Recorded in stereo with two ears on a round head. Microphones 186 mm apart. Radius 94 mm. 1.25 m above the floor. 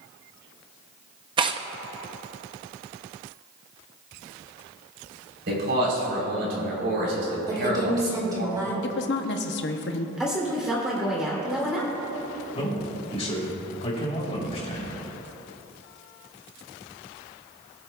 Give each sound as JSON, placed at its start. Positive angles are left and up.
{"t": 1.4, "sound": "tearing paper", "side_deg": -25, "distance_m": 0.6}
{"t": 5.5, "sound": "a man speaking", "side_deg": -50, "distance_m": 4.0}
{"t": 7.5, "sound": "a woman speaking", "side_deg": -20, "distance_m": 2.5}
{"t": 8.8, "sound": "a woman speaking", "side_deg": 55, "distance_m": 0.7}
{"t": 10.2, "sound": "a woman speaking", "side_deg": -5, "distance_m": 3.0}
{"t": 12.6, "sound": "a man speaking", "side_deg": 30, "distance_m": 3.0}